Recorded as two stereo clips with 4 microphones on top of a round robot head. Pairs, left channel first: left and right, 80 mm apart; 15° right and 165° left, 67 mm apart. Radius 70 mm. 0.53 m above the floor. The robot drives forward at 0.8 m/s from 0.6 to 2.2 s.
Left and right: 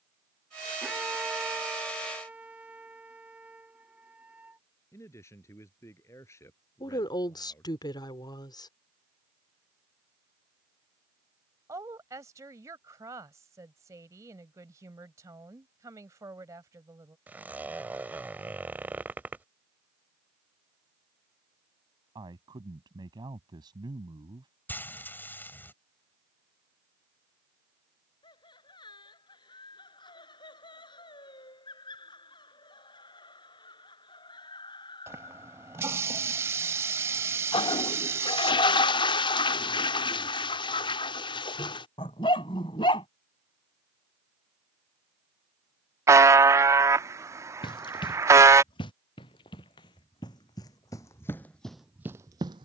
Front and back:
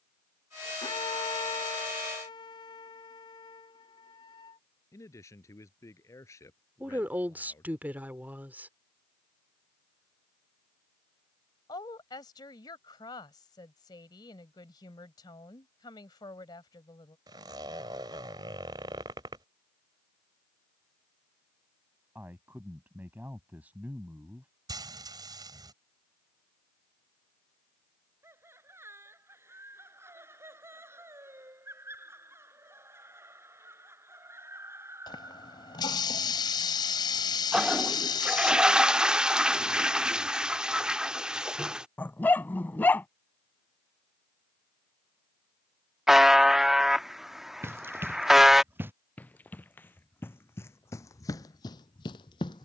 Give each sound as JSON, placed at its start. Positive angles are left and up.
{"t": 0.8, "sound": "a violin", "azimuth_deg": -15}
{"t": 4.9, "sound": "a man speaking", "azimuth_deg": 30}
{"t": 6.8, "sound": "a woman speaking", "azimuth_deg": 105}
{"t": 11.7, "sound": "a woman speaking", "azimuth_deg": -35}
{"t": 17.3, "sound": "a zipper", "azimuth_deg": -160}
{"t": 22.1, "sound": "a man speaking", "azimuth_deg": -120}
{"t": 24.7, "sound": "frying", "azimuth_deg": 155}
{"t": 28.2, "sound": "laughter", "azimuth_deg": 115}
{"t": 35.1, "sound": "a running tap", "azimuth_deg": -30}
{"t": 37.5, "sound": "a toilet flushing", "azimuth_deg": 90}
{"t": 42.0, "sound": "a dog barking", "azimuth_deg": 50}
{"t": 46.1, "sound": "a buzzer", "azimuth_deg": -110}
{"t": 47.6, "sound": "running footsteps", "azimuth_deg": 115}
{"t": 49.2, "sound": "running footsteps", "azimuth_deg": 55}